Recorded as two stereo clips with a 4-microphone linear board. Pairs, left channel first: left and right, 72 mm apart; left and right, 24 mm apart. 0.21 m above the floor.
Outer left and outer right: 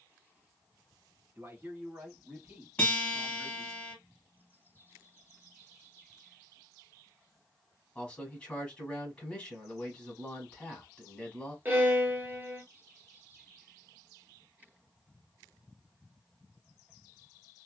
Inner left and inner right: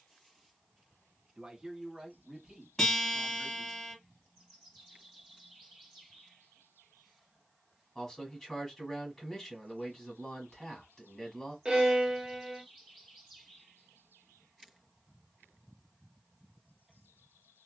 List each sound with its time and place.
1.4 s a man speaking: 25° right (ahead or behind), 1.6 m; by 3.8 s 10° left (ahead or behind), 1.4 m
2.8 s a guitar: 20° left (ahead or behind), 1.8 m
8.0 s a man speaking: 20° left (ahead or behind), 1.5 m
11.7 s a violin: 30° right (ahead or behind), 0.9 m